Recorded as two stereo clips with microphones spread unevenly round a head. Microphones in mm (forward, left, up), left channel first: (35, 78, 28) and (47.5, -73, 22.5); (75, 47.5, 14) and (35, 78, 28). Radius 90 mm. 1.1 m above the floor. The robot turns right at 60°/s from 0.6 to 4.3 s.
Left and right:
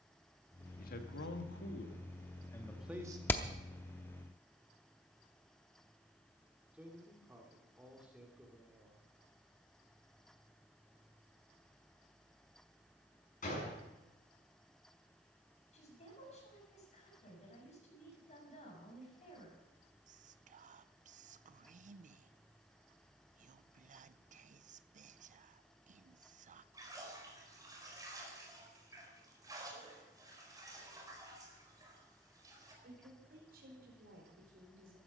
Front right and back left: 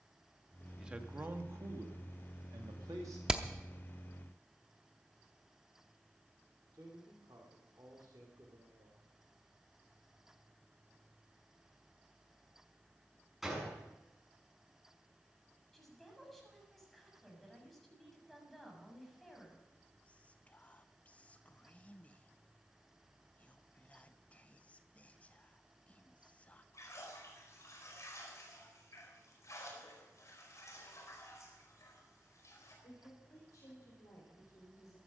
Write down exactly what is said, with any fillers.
It had grown cool, and the place totally covered, all save the window. Is demolitioning this cutler that I used to meet at Gundam only fairer? Stop screaming. Your blood tastes bitter inside. A complete change of life became visible.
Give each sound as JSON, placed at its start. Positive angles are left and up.
{"t": 0.8, "sound": "a man speaking", "azimuth_deg": 65, "distance_m": 1.8}
{"t": 3.3, "sound": "hammering", "azimuth_deg": 160, "distance_m": 0.6}
{"t": 6.7, "sound": "a man speaking", "azimuth_deg": -170, "distance_m": 2.5}
{"t": 13.4, "sound": "a gunshot", "azimuth_deg": 60, "distance_m": 7.5}
{"t": 15.7, "sound": "a woman speaking", "azimuth_deg": 50, "distance_m": 7.0}
{"t": 20.1, "sound": "whispering", "azimuth_deg": -80, "distance_m": 0.6}
{"t": 26.7, "sound": "a splash", "azimuth_deg": -20, "distance_m": 4.5}
{"t": 32.8, "sound": "a woman speaking", "azimuth_deg": -65, "distance_m": 5.0}